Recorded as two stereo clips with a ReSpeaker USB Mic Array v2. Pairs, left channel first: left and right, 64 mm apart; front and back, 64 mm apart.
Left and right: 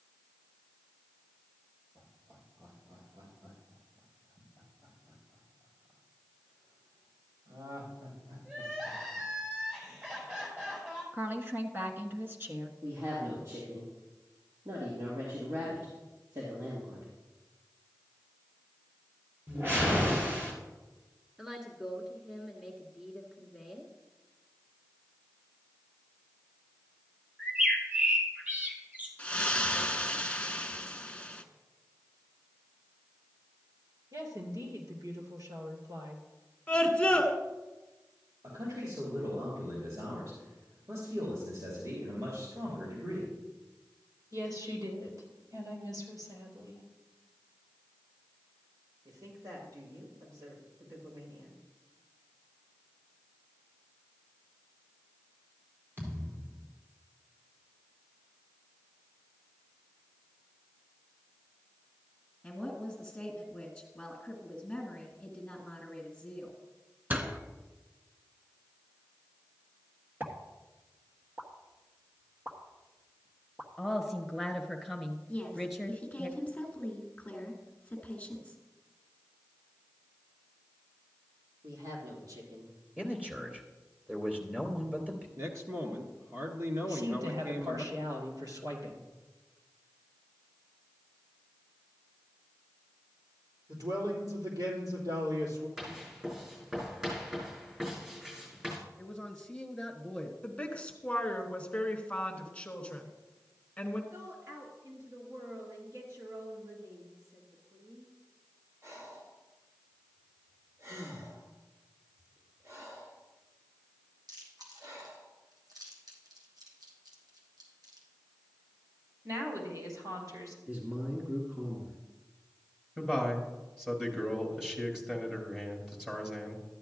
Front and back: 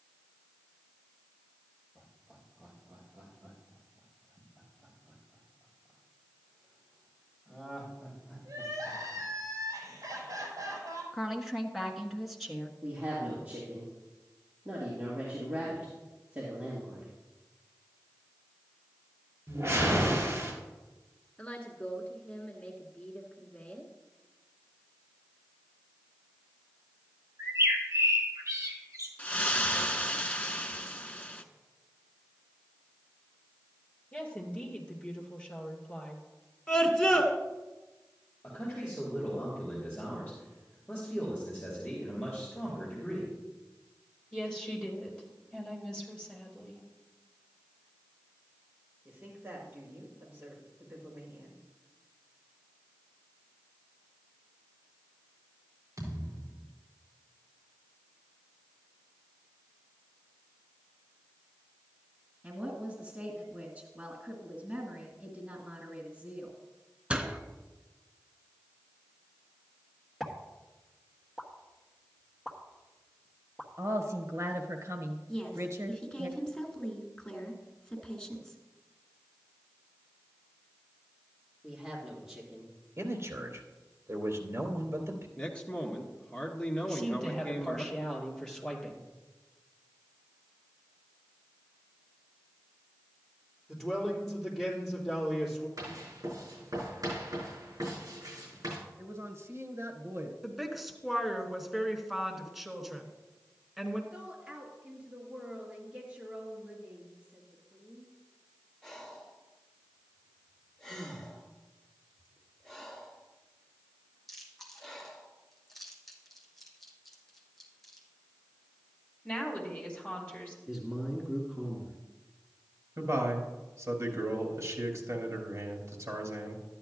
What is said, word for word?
Carly shrank back into his chair. We have no chicken. Not even a wretched rabbit, said the landlord. Am I to go to him and make a deed of conveyance? Yes, indeed, the beautiful shell replied. A country so little opulent as ours must feel this necessity in a much stronger degree. Yes, she did, and I miss her sadly. You think that, do you? Observed the Bibliomaniac. And what was the statement which, while it crippled his memory, it did not moderate his zeal? All seemed glad of her coming. Yes, Richard, if he gave himself leave, Clara, said Patience. We have no chicken. In the church, there was no one but the... Next moment, hardly knowing seemed how to it have came a partiality about. For swiping. The dwellings of the Gens of Dalius were... It was on seeing that boy. The big squire was very fond of children. And when... Go out into the world and get your own living, said the queen. Nowadays, haunters... His mind grew calmer. Goodbye, said the girl as she extended her hand to Tarzan.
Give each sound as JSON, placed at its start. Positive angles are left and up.
{"t": 1.9, "sound": "laughter", "azimuth_deg": -110, "distance_m": 4.5}
{"t": 8.4, "sound": "crying", "azimuth_deg": -155, "distance_m": 5.5}
{"t": 11.1, "sound": "a woman speaking", "azimuth_deg": -90, "distance_m": 1.4}
{"t": 12.8, "sound": "a woman speaking", "azimuth_deg": -115, "distance_m": 3.0}
{"t": 19.5, "sound": "a whoosh", "azimuth_deg": -140, "distance_m": 3.5}
{"t": 21.4, "sound": "a woman speaking", "azimuth_deg": -25, "distance_m": 1.3}
{"t": 27.4, "sound": "a bird", "azimuth_deg": -155, "distance_m": 2.5}
{"t": 29.2, "sound": "a splash", "azimuth_deg": 40, "distance_m": 0.7}
{"t": 34.1, "sound": "a woman speaking", "azimuth_deg": -70, "distance_m": 2.5}
{"t": 36.7, "sound": "a scream", "azimuth_deg": 55, "distance_m": 1.0}
{"t": 38.4, "sound": "a man speaking", "azimuth_deg": -70, "distance_m": 3.5}
{"t": 44.3, "sound": "a woman speaking", "azimuth_deg": -80, "distance_m": 4.0}
{"t": 49.0, "sound": "a woman speaking", "azimuth_deg": -115, "distance_m": 5.5}
{"t": 56.0, "sound": "a thud", "azimuth_deg": -145, "distance_m": 4.5}
{"t": 62.4, "sound": "a woman speaking", "azimuth_deg": 160, "distance_m": 1.7}
{"t": 67.1, "sound": "a door slam", "azimuth_deg": -130, "distance_m": 0.9}
{"t": 70.2, "sound": "a pop", "azimuth_deg": -85, "distance_m": 1.3}
{"t": 73.8, "sound": "a woman speaking", "azimuth_deg": 180, "distance_m": 1.6}
{"t": 75.3, "sound": "a woman speaking", "azimuth_deg": 65, "distance_m": 1.7}
{"t": 81.6, "sound": "a woman speaking", "azimuth_deg": -95, "distance_m": 4.0}
{"t": 83.0, "sound": "a man speaking", "azimuth_deg": -155, "distance_m": 2.5}
{"t": 85.4, "sound": "a man speaking", "azimuth_deg": -70, "distance_m": 1.6}
{"t": 86.8, "sound": "a man speaking", "azimuth_deg": -80, "distance_m": 2.5}
{"t": 93.7, "sound": "a man speaking", "azimuth_deg": -85, "distance_m": 4.0}
{"t": 95.8, "sound": "writing", "azimuth_deg": -165, "distance_m": 5.0}
{"t": 99.0, "sound": "a man speaking", "azimuth_deg": 175, "distance_m": 1.5}
{"t": 100.4, "sound": "a woman speaking", "azimuth_deg": 100, "distance_m": 1.2}
{"t": 104.1, "sound": "a woman speaking", "azimuth_deg": -110, "distance_m": 2.5}
{"t": 108.8, "sound": "breathing", "azimuth_deg": -80, "distance_m": 2.5}
{"t": 114.3, "sound": "chewing", "azimuth_deg": -85, "distance_m": 2.5}
{"t": 119.2, "sound": "a woman speaking", "azimuth_deg": -70, "distance_m": 3.5}
{"t": 120.7, "sound": "a man speaking", "azimuth_deg": -105, "distance_m": 1.9}
{"t": 123.0, "sound": "a man speaking", "azimuth_deg": -170, "distance_m": 2.5}